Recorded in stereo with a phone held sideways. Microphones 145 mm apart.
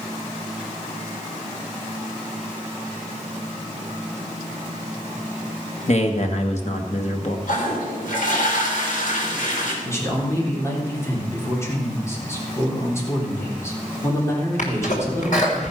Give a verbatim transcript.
Nay, then I was not miserable. It should only be lightly fed before training lessons or on sporting days, when the latter occasions a little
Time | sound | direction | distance
5.9 | a man speaking | 55° left (ahead or behind) | 1.6 m
7.5 | a toilet flushing | 70° left (ahead or behind) | 2.5 m
9.8 | a man speaking | 20° left (ahead or behind) | 3.5 m
14.6 | a sneeze | 60° left (ahead or behind) | 3 m